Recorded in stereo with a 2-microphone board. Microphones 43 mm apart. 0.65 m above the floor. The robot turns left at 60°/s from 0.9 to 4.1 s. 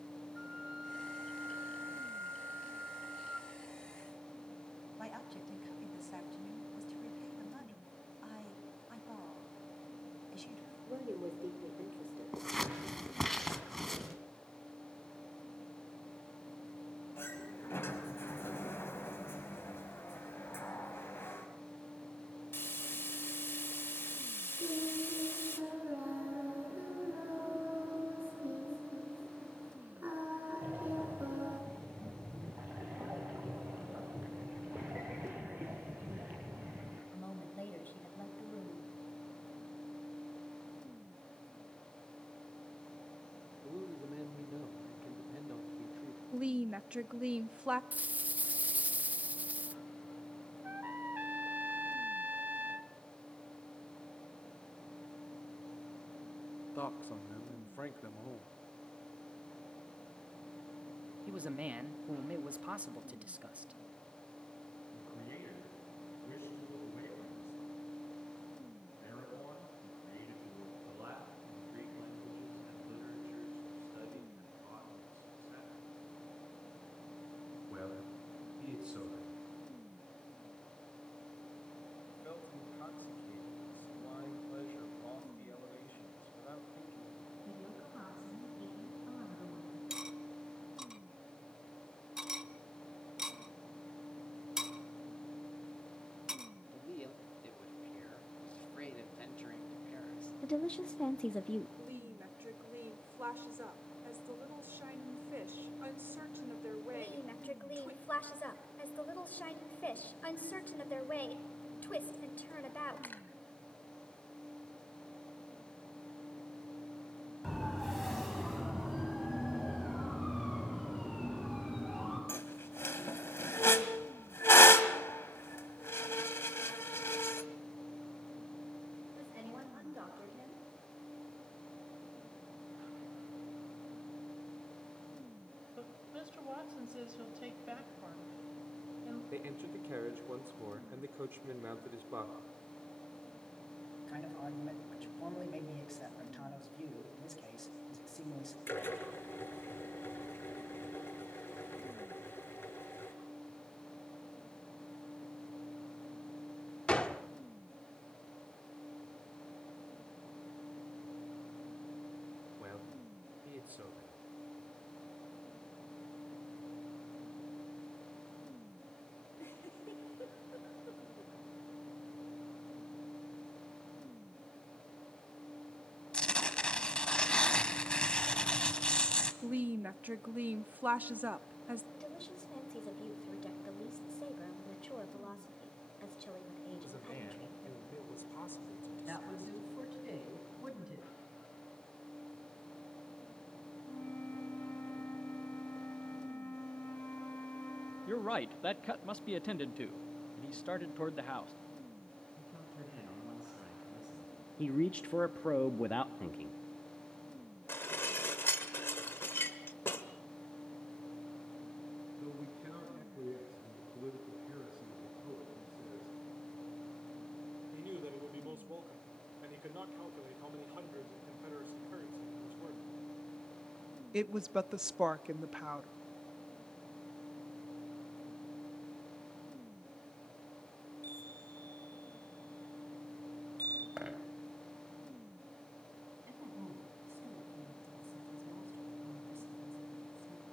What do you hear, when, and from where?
0.3 s a flute: 10° right, 3 m; by 3.5 s 165° right, 3 m
5.0 s a woman speaking: 5° left (ahead or behind), 4 m
10.9 s a woman speaking: 60° right (ahead or behind), 2 m
12.3 s scissors: 10° left (ahead or behind), 2.5 m
17.2 s a sliding door: 75° left (ahead or behind), 5 m
22.5 s frying: 65° left (ahead or behind), 2.5 m
24.6 s singing: 45° right (ahead or behind), 5 m
30.6 s breathing: 50° right (ahead or behind), 4.5 m
37.1 s a woman speaking: 40° left (ahead or behind), 3.5 m
43.6 s a man speaking: 25° right (ahead or behind), 1.2 m
46.3 s a woman speaking: 25° right (ahead or behind), 0.6 m
47.9 s a rattle: 45° right (ahead or behind), 0.6 m
50.6 s a trumpet: 50° right (ahead or behind), 1.5 m
56.8 s a man speaking: 50° left (ahead or behind), 0.7 m
61.3 s a man speaking: 35° right (ahead or behind), 0.7 m
64.9 s a man speaking: 75° left (ahead or behind), 4.5 m
70.9 s a man speaking: 80° right, 9 m
77.7 s a man speaking: 20° right (ahead or behind), 9 m
82.1 s a man speaking: 50° left (ahead or behind), 3.5 m
87.5 s a woman speaking: centre (ahead or behind), 6 m
89.9 s cutlery clinking: 15° right (ahead or behind), 0.9 m
96.7 s a man speaking: 30° left (ahead or behind), 1.6 m
100.4 s a woman speaking: 25° left (ahead or behind), 0.6 m
101.8 s a woman speaking: 60° right (ahead or behind), 1.7 m
106.9 s a woman speaking: 40° left (ahead or behind), 2.5 m
113.0 s cutlery clinking: 50° left (ahead or behind), 1.5 m
117.4 s a siren: 5° right (ahead or behind), 6.5 m; by 122.2 s 10° right (ahead or behind), 10 m
122.3 s a squeak: 85° left, 1.6 m
129.2 s a woman speaking: 55° right (ahead or behind), 3.5 m
135.8 s a woman speaking: 25° right (ahead or behind), 3 m
139.3 s a man speaking: 60° right (ahead or behind), 1.6 m
144.1 s a man speaking: 10° left (ahead or behind), 5.5 m
148.7 s a drill: 65° left (ahead or behind), 8.5 m
156.9 s a gunshot: 25° left (ahead or behind), 1.4 m
162.6 s a man speaking: 45° right (ahead or behind), 2.5 m
169.4 s a giggle: 70° left (ahead or behind), 7.5 m
176.1 s tearing paper: 25° left (ahead or behind), 1.1 m
179.4 s a woman speaking: 45° right (ahead or behind), 0.7 m
181.9 s a woman speaking: 20° left (ahead or behind), 2.5 m
186.7 s a man speaking: 55° left (ahead or behind), 2.5 m
189.1 s a man speaking: 20° right (ahead or behind), 5.5 m
193.8 s a flute: 55° left (ahead or behind), 1.2 m
198.1 s a man speaking: 25° left (ahead or behind), 0.5 m
202.4 s a man speaking: 15° right (ahead or behind), 7.5 m
204.6 s a man speaking: 30° left (ahead or behind), 0.5 m
207.7 s dishes clattering: 65° left (ahead or behind), 1.8 m
212.2 s a man speaking: 35° right (ahead or behind), 6 m
217.7 s a man speaking: 45° right (ahead or behind), 2.5 m
224.1 s a woman speaking: 15° right (ahead or behind), 0.5 m
231.0 s a chime: 65° left (ahead or behind), 3.5 m
234.0 s a dropped coin: 20° right (ahead or behind), 1.2 m
236.3 s a woman speaking: 75° right (ahead or behind), 6 m